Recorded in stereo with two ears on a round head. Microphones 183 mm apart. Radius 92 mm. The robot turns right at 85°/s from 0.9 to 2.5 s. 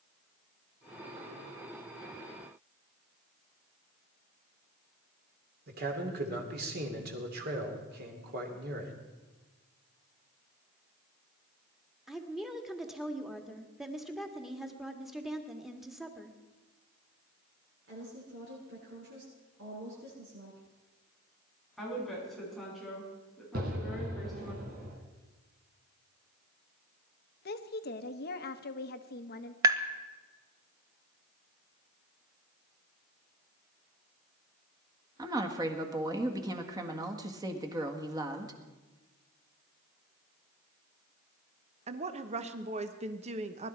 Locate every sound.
5.7 s a man speaking: 50° right (ahead or behind), 2.5 m
12.1 s a woman speaking: centre (ahead or behind), 1.5 m
17.9 s a woman speaking: 55° right (ahead or behind), 9.5 m
21.8 s a woman speaking: centre (ahead or behind), 7.5 m
23.5 s an explosion: 45° right (ahead or behind), 2.5 m
27.4 s a woman speaking: 50° left (ahead or behind), 1.1 m
29.6 s tapping: 15° right (ahead or behind), 0.8 m
35.2 s a woman speaking: 20° right (ahead or behind), 1.6 m
41.9 s a woman speaking: 35° right (ahead or behind), 0.9 m